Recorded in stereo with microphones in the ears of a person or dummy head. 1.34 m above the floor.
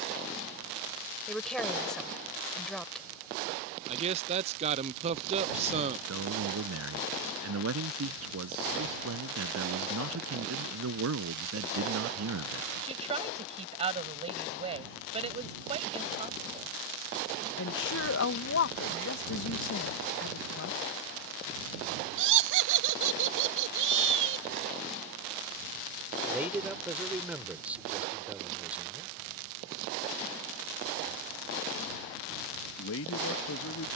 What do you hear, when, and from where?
1.3 s a woman speaking: centre (ahead or behind)
3.9 s a man speaking: 30° right (ahead or behind)
6.1 s a man speaking: 80° right
12.8 s a woman speaking: 40° right (ahead or behind)
17.6 s a woman speaking: 65° left (ahead or behind)
22.2 s laughter: 60° right (ahead or behind)
26.3 s a man speaking: 10° right (ahead or behind)
32.8 s a man speaking: 75° left (ahead or behind)